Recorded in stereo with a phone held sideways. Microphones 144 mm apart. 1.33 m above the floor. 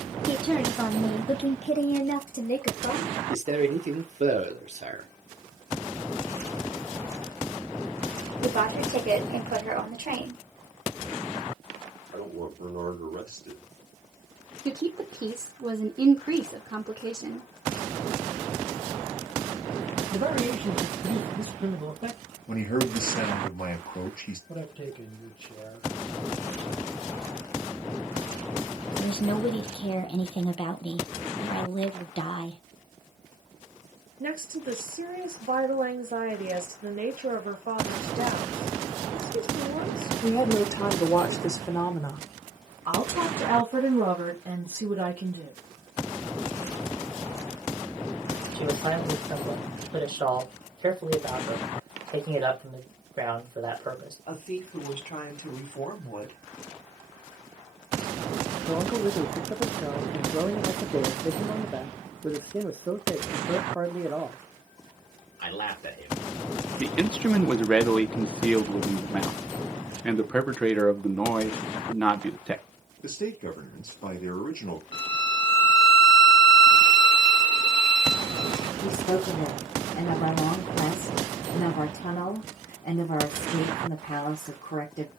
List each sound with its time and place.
0.3 s a woman speaking: 15° right (ahead or behind), 0.8 m; by 3.2 s 75° left (ahead or behind), 1.7 m
3.3 s a man speaking: 55° right (ahead or behind), 0.7 m
8.4 s a woman speaking: 85° right, 1.8 m
12.1 s a man speaking: 80° right, 1.8 m
14.7 s a woman speaking: 35° right (ahead or behind), 0.8 m
20.1 s a man speaking: 45° right (ahead or behind), 1.1 m
22.5 s a man speaking: 80° left, 1.3 m
24.5 s a man speaking: 35° left (ahead or behind), 1.6 m
29.0 s a woman speaking: 40° left (ahead or behind), 0.8 m
34.2 s a woman speaking: 70° right (ahead or behind), 1.0 m
40.2 s a woman speaking: 20° left (ahead or behind), 0.8 m
42.9 s a woman speaking: 40° right (ahead or behind), 1.3 m
48.5 s a man speaking: 30° right (ahead or behind), 1.7 m
54.3 s a woman speaking: 60° left (ahead or behind), 1.6 m
58.7 s a man speaking: 15° right (ahead or behind), 0.5 m
65.4 s a man speaking: 75° left (ahead or behind), 1.7 m
66.8 s a man speaking: 5° left (ahead or behind), 0.6 m
73.0 s a man speaking: 70° left (ahead or behind), 1.5 m
74.9 s a violin: 35° left (ahead or behind), 0.7 m
78.8 s a woman speaking: 60° left (ahead or behind), 1.1 m